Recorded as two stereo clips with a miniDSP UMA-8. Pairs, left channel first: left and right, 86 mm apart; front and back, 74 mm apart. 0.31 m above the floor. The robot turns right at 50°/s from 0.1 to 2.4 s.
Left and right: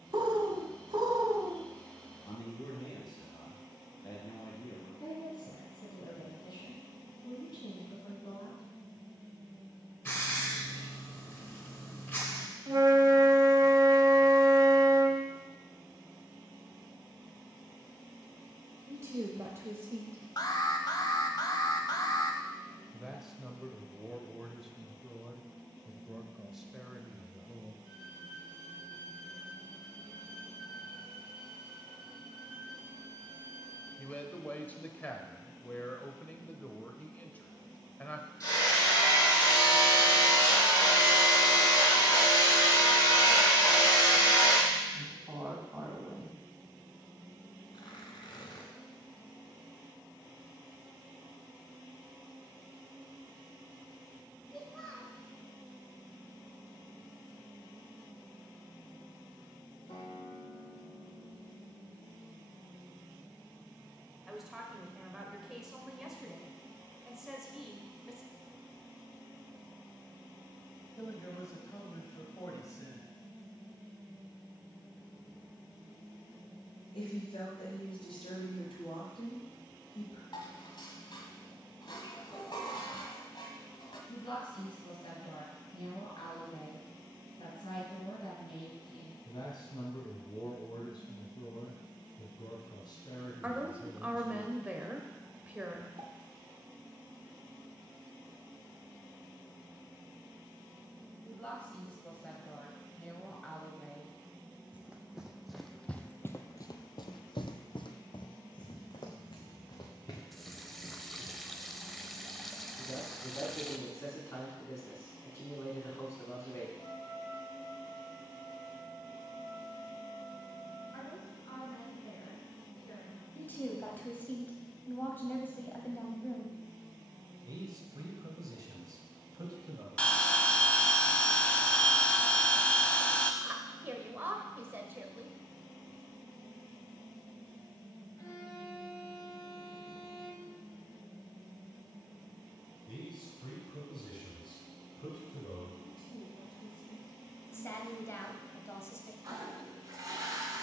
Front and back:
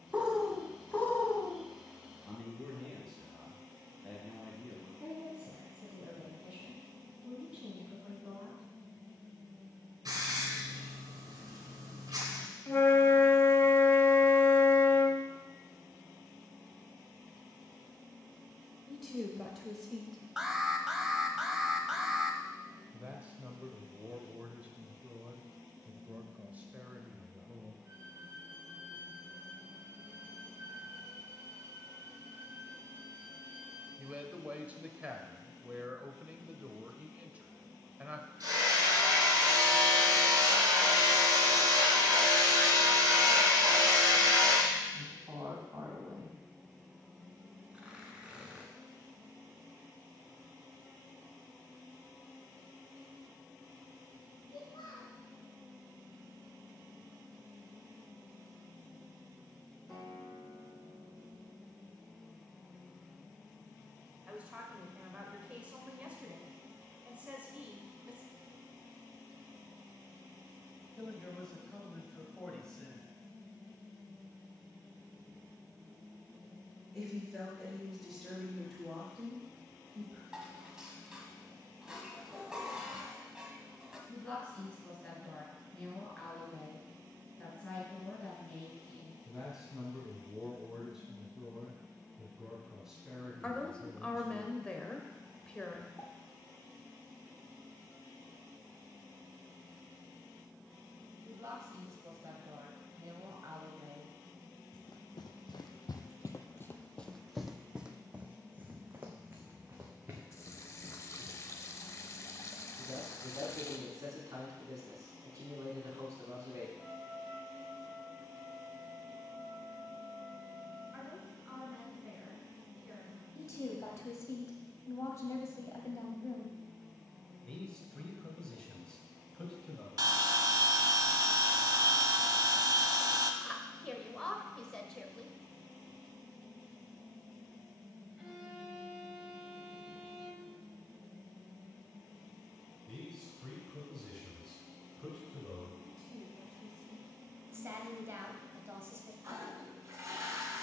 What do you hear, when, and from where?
0.1 s a bird: 110° right, 0.8 m; by 1.7 s 35° right, 0.8 m
2.2 s a man speaking: 70° left, 3 m; by 4.9 s 80° left, 3 m
5.0 s a woman speaking: 110° left, 2.5 m
10.1 s a hiss: 150° left, 3 m
12.7 s a flute: 55° right, 0.6 m
18.9 s a woman speaking: 90° right, 1.0 m
20.4 s an alarm: 100° left, 0.9 m
22.9 s a man speaking: 170° right, 0.9 m
27.9 s a violin: 125° left, 3.5 m
34.0 s a man speaking: 135° left, 1.0 m
38.4 s hammering: 140° left, 3 m
44.9 s a woman speaking: 150° right, 1.6 m
47.7 s tearing paper: 105° left, 1.6 m
54.5 s a child speaking: 5° left, 3 m
59.9 s a guitar: 90° left, 3 m
64.3 s a woman speaking: 170° right, 1.5 m
71.0 s a man speaking: 75° left, 2 m
76.9 s a woman speaking: 90° left, 4 m
80.3 s dishes clattering: 100° left, 1.3 m
84.1 s a woman speaking: 75° left, 4 m
89.2 s a man speaking: 95° left, 2.5 m
93.4 s a woman speaking: 50° right, 1.1 m
96.0 s a pop: 65° right, 2.5 m
101.2 s a woman speaking: 160° left, 1.4 m
104.7 s running footsteps: 15° right, 1.1 m; by 111.3 s 125° left, 2.5 m
110.3 s a running tap: 5° left, 0.7 m
112.8 s a man speaking: 140° left, 3.5 m
116.8 s a trumpet: 105° left, 4 m
120.9 s a woman speaking: 105° left, 3.5 m
123.3 s a woman speaking: 30° left, 1.8 m
127.4 s a man speaking: 75° right, 1.8 m
130.0 s a bell: 165° left, 0.7 m
133.4 s a woman speaking: 70° right, 1.0 m
138.2 s a violin: 95° left, 1.7 m
142.9 s a man speaking: 85° left, 4.5 m
145.8 s a woman speaking: 80° left, 3.5 m
147.5 s a woman speaking: 140° left, 1.4 m
149.2 s a toilet flushing: 130° right, 1.8 m